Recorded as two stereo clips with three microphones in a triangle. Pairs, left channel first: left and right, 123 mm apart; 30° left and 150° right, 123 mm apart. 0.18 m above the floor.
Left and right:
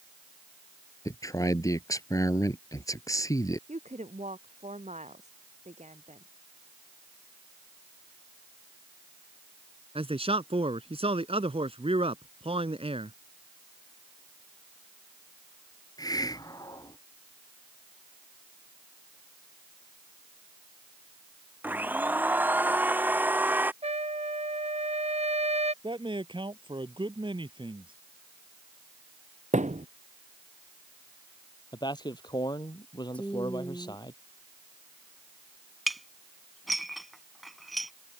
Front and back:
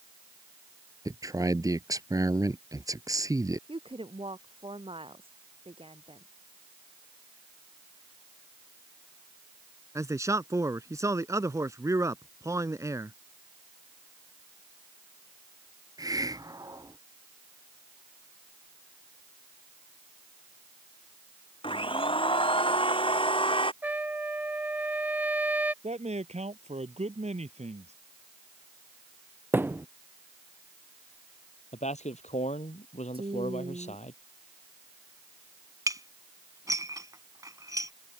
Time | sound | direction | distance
1.1 | a man speaking | 150° left | ?
3.7 | a woman speaking | 110° right | ?
9.9 | a man speaking | 95° right | ?
16.0 | a hiss | 150° left | ?
21.6 | a blender | 15° right | ?
23.8 | a trumpet | 75° right | ?
25.8 | a man speaking | 135° right | ?
29.5 | a thud | 75° right | ?
31.7 | a man speaking | 40° left | ?
33.1 | a woman speaking | 170° left | ?
35.9 | dishes clattering | straight behind | ?